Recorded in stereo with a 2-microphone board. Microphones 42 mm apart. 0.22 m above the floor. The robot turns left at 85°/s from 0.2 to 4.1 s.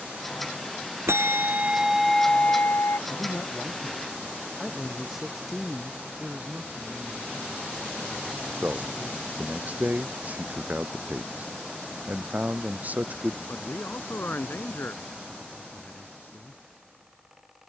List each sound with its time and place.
1.1 s a bell: 95° right; by 3.0 s 105° left
3.1 s a man speaking: 85° left; by 6.0 s 5° right
6.2 s a man speaking: 40° right (ahead or behind)
8.6 s a man speaking: 35° right (ahead or behind)
13.5 s a man speaking: 55° left (ahead or behind)